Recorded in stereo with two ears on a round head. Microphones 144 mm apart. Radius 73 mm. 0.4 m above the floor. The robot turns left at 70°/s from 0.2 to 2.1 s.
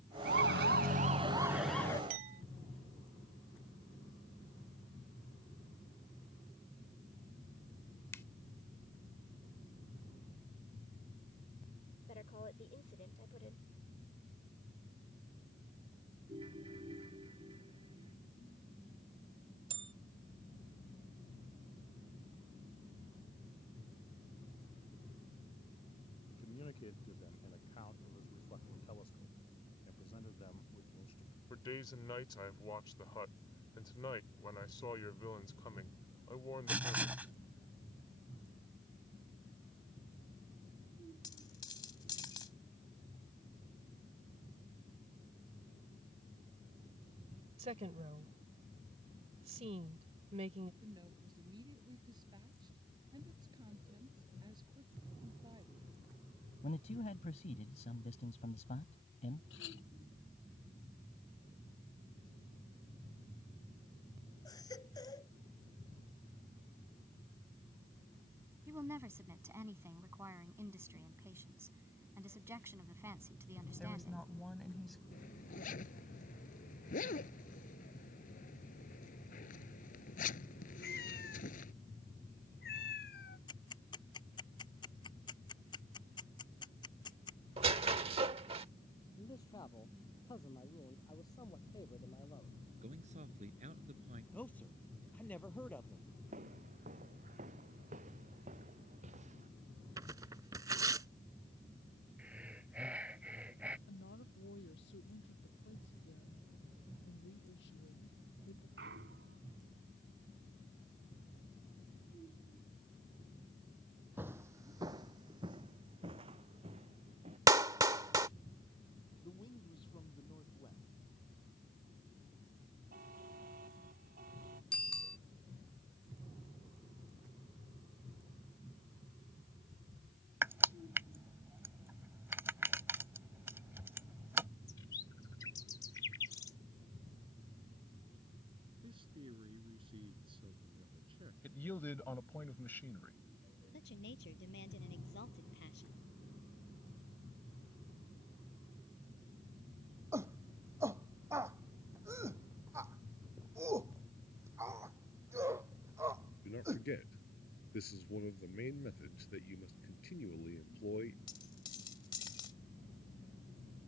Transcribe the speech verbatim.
Better call it the incident I put in. Communicated to them an account of the reflecting telescope, and presented them with the instrument. For days and nights I have watched the hut, and tonight, when I saw your villains coming, I warned the hermit. Second row. Scene, making... The note was immediately dispatched, and its contents as quickly confided. When the two had proceeded some distance from the spot, M... He will never submit to anything requiring industry and patience, and a subjection of the fancy to the understanding. There was not one in his... In this travel, because of my wound, I was somewhat favored in my load. Going softly out of the pine... No, sir. I never heard of them. A knot of warriors soon entered the place again, and reissued with the... The wind was from the northwest. This theory received so little check. It yielded on a point of machinery. Such a nature demanded an exalted passion. Do not forget, this is one of the main methods that you must continually employ.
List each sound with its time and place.
0.2 s a siren: 60° right (ahead or behind); by 2.0 s 25° left (ahead or behind)
2.1 s a clink: 55° right (ahead or behind)
8.1 s a finger snap: 15° left (ahead or behind)
12.1 s a woman speaking: 45° left (ahead or behind)
16.3 s a ringtone: 35° right (ahead or behind)
19.7 s a bell: 35° right (ahead or behind)
26.3 s a man speaking: 35° left (ahead or behind)
31.5 s a man speaking: 25° left (ahead or behind)
36.7 s writing: 10° right (ahead or behind)
41.2 s a dropped coin: 25° left (ahead or behind)
47.6 s a woman speaking: 40° right (ahead or behind)
50.8 s a woman speaking: 25° right (ahead or behind)
56.6 s a man speaking: 45° left (ahead or behind)
59.5 s a clink: 80° left
64.5 s a baby crying: 25° left (ahead or behind)
68.7 s a woman speaking: 15° right (ahead or behind)
73.8 s a woman speaking: centre (ahead or behind)
75.1 s a zipper: 55° left (ahead or behind)
80.8 s a cat meowing: 65° left (ahead or behind)
83.5 s ticking: 30° left (ahead or behind)
87.6 s a squeak: 35° right (ahead or behind)
89.2 s a man speaking: 25° left (ahead or behind)
92.8 s a man speaking: 45° right (ahead or behind)
94.3 s a man speaking: 10° left (ahead or behind)
96.3 s footsteps: 50° right (ahead or behind); by 99.5 s 45° right (ahead or behind)
100.0 s tearing paper: 25° right (ahead or behind)
102.2 s breathing: 10° right (ahead or behind)
103.9 s a woman speaking: 80° left
108.8 s a clunk: 75° right (ahead or behind)
114.2 s footsteps: 15° right (ahead or behind); by 117.4 s 40° right (ahead or behind)
117.5 s a clap: 20° right (ahead or behind)
119.2 s a man speaking: 30° left (ahead or behind)
122.9 s a buzzer: 60° right (ahead or behind)
124.7 s a bicycle bell: 5° left (ahead or behind)
130.4 s crushing: 15° right (ahead or behind)
134.7 s a bird: 20° left (ahead or behind)
138.8 s a man speaking: 35° right (ahead or behind)
141.4 s a man speaking: 15° left (ahead or behind)
143.7 s a woman speaking: 80° left
150.1 s a shout: 15° right (ahead or behind)
156.4 s a man speaking: 75° left (ahead or behind)
161.3 s a dropped coin: 30° left (ahead or behind)